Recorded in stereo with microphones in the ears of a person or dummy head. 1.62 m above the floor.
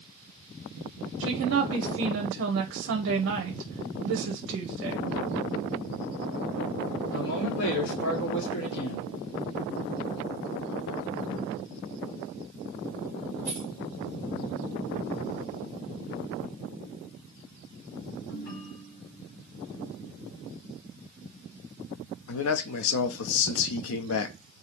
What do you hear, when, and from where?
1.2 s a woman speaking: 65° right (ahead or behind), 0.7 m
7.1 s a man speaking: 65° left (ahead or behind), 1.5 m
13.5 s keys jangling: 10° left (ahead or behind), 1.8 m
18.3 s a ringtone: 70° left (ahead or behind), 1.7 m
22.3 s a man speaking: 75° left (ahead or behind), 0.5 m